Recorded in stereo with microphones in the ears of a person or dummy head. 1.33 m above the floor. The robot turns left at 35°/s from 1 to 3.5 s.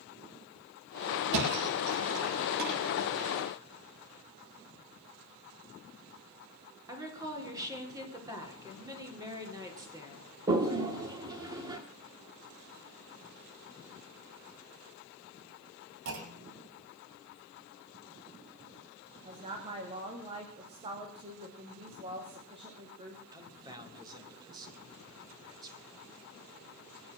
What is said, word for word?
I recall your shanty at the back and many merry nights there. Has not my long life of solitude within these walls sufficiently proved confound his impetus?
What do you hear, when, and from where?
1.3 s a thud: 65° right (ahead or behind), 6.5 m; by 2.7 s 60° right (ahead or behind), 6.5 m
6.9 s a woman speaking: 15° right (ahead or behind), 4.5 m
10.5 s a toilet flushing: 15° right (ahead or behind), 1.1 m
16.1 s a clunk: 60° right (ahead or behind), 2 m
19.2 s a woman speaking: 30° right (ahead or behind), 2.5 m
23.3 s a man speaking: 20° right (ahead or behind), 3 m